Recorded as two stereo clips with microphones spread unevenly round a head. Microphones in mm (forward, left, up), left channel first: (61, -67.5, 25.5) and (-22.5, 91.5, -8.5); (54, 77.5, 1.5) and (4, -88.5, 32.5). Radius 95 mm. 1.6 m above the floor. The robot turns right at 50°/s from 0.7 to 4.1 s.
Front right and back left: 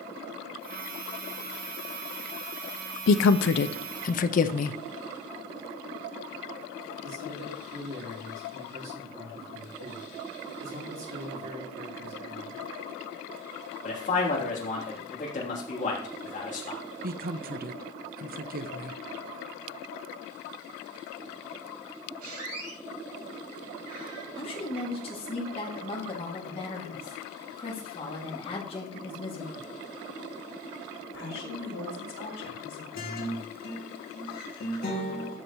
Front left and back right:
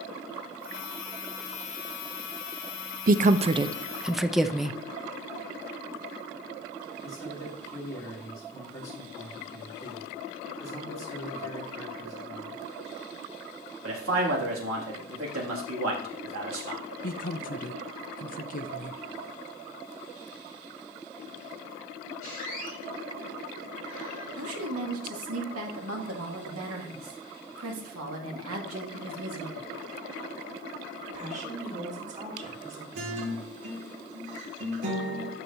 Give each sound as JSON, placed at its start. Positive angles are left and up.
{"t": 3.1, "sound": "a woman speaking", "azimuth_deg": -75, "distance_m": 0.6}
{"t": 7.0, "sound": "a man speaking", "azimuth_deg": 145, "distance_m": 3.5}
{"t": 13.8, "sound": "a man speaking", "azimuth_deg": -115, "distance_m": 3.0}
{"t": 17.0, "sound": "a woman speaking", "azimuth_deg": 100, "distance_m": 0.6}
{"t": 22.2, "sound": "a squeak", "azimuth_deg": 130, "distance_m": 5.5}
{"t": 24.4, "sound": "a woman speaking", "azimuth_deg": -125, "distance_m": 2.5}
{"t": 31.1, "sound": "a woman speaking", "azimuth_deg": -60, "distance_m": 5.0}
{"t": 33.0, "sound": "a guitar", "azimuth_deg": -100, "distance_m": 2.5}